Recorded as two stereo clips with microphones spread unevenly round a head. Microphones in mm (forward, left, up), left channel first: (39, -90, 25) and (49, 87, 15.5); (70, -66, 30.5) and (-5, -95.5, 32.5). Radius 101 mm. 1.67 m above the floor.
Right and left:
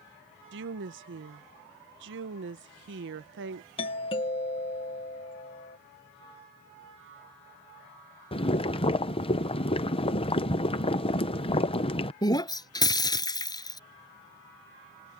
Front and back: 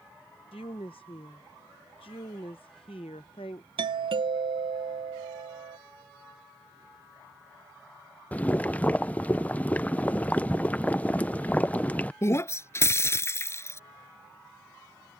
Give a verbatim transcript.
June is here. June is here. Thank Whoops.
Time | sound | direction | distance
0.5 | a woman speaking | 75° left | ?
3.8 | a doorbell | 160° right | ?
8.3 | boiling | 45° right | ?
12.2 | breaking glass | 30° right | ?